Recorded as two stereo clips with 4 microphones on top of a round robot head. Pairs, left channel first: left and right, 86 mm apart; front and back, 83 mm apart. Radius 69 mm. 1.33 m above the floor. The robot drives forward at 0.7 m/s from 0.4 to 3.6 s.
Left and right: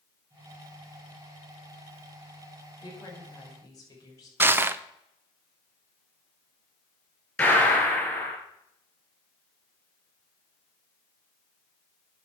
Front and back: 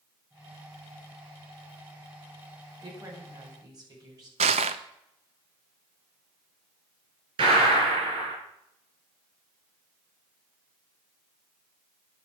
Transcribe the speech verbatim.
They printed out these figures.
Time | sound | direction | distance
2.8 | a woman speaking | 135° left | 5 m
4.4 | crushing | 155° right | 0.6 m
7.4 | a gunshot | 165° left | 6 m